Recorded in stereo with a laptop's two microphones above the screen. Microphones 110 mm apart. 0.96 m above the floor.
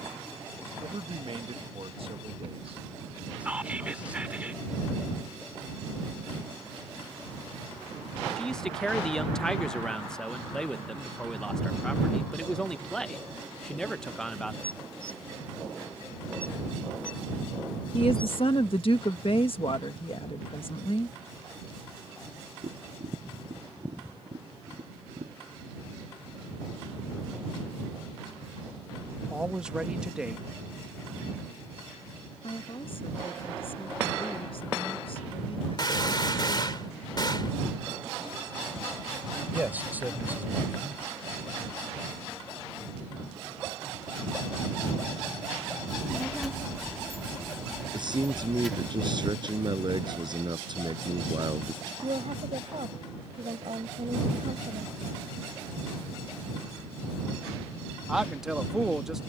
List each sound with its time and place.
0.8 s a man speaking: 55° right (ahead or behind)
3.4 s whispering: 10° right (ahead or behind)
8.4 s a man speaking: 5° left (ahead or behind)
14.6 s dishes clattering: 50° left (ahead or behind)
17.9 s a woman speaking: 55° left (ahead or behind)
22.6 s tapping: 80° right
29.3 s a man speaking: 10° right (ahead or behind)
32.4 s a woman speaking: 55° left (ahead or behind)
35.8 s a gunshot: 40° left (ahead or behind)
39.5 s a man speaking: 15° right (ahead or behind)
45.9 s a child speaking: centre (ahead or behind)
47.9 s a man speaking: 40° right (ahead or behind)
52.0 s a woman speaking: 65° right (ahead or behind)
58.1 s a man speaking: 5° right (ahead or behind)